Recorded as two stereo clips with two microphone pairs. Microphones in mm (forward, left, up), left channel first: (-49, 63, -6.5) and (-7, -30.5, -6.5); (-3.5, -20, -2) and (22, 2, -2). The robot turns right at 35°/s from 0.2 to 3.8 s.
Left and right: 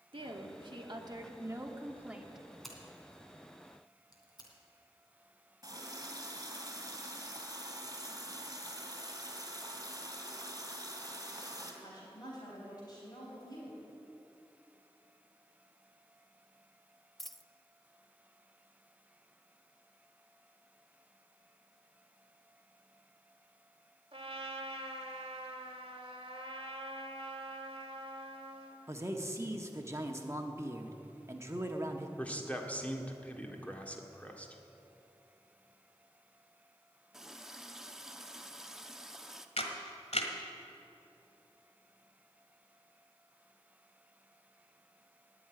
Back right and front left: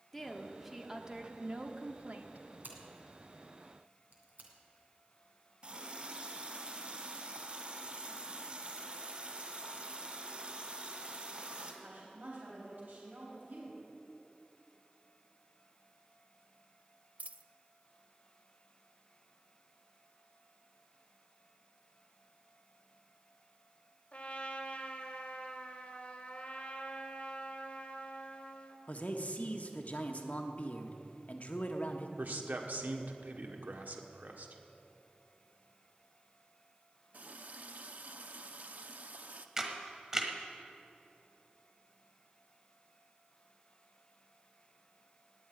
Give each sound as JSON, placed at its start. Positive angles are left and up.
{"t": 0.1, "sound": "a woman speaking", "azimuth_deg": -55, "distance_m": 1.4}
{"t": 2.6, "sound": "scissors", "azimuth_deg": 25, "distance_m": 2.5}
{"t": 5.6, "sound": "a running tap", "azimuth_deg": -10, "distance_m": 2.5}
{"t": 11.8, "sound": "a woman speaking", "azimuth_deg": 65, "distance_m": 4.0}
{"t": 17.2, "sound": "a dropped coin", "azimuth_deg": 30, "distance_m": 0.5}
{"t": 24.1, "sound": "a trumpet", "azimuth_deg": -90, "distance_m": 1.4}
{"t": 28.9, "sound": "a man speaking", "azimuth_deg": -125, "distance_m": 1.2}
{"t": 32.2, "sound": "a man speaking", "azimuth_deg": 40, "distance_m": 1.6}
{"t": 37.1, "sound": "a running tap", "azimuth_deg": 25, "distance_m": 0.7}
{"t": 39.6, "sound": "a camera shutter", "azimuth_deg": 115, "distance_m": 1.6}